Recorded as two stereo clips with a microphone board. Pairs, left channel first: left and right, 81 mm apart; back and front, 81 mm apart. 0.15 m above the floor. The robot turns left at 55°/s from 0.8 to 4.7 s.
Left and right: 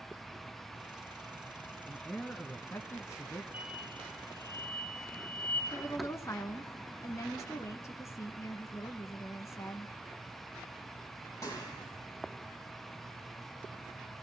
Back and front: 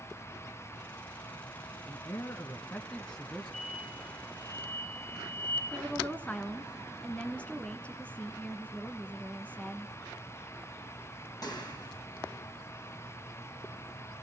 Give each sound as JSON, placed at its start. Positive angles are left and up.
{"t": 1.9, "sound": "a man speaking", "azimuth_deg": 175, "distance_m": 1.2}
{"t": 3.5, "sound": "an explosion", "azimuth_deg": 85, "distance_m": 2.5}
{"t": 5.7, "sound": "a woman speaking", "azimuth_deg": 115, "distance_m": 1.3}
{"t": 11.4, "sound": "a clap", "azimuth_deg": 140, "distance_m": 6.0}